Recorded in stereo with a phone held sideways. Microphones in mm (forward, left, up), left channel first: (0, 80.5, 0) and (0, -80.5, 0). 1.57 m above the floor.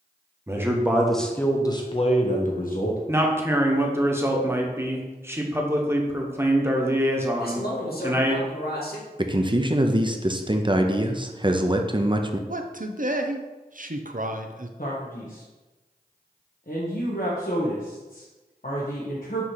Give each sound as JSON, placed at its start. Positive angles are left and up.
{"t": 0.5, "sound": "a man speaking", "side_deg": -20, "distance_m": 1.3}
{"t": 3.1, "sound": "a man speaking", "side_deg": -15, "distance_m": 1.0}
{"t": 7.4, "sound": "a man speaking", "side_deg": 75, "distance_m": 1.8}
{"t": 9.2, "sound": "a man speaking", "side_deg": -30, "distance_m": 0.6}
{"t": 12.5, "sound": "a man speaking", "side_deg": -55, "distance_m": 0.6}
{"t": 14.8, "sound": "a man speaking", "side_deg": 60, "distance_m": 1.3}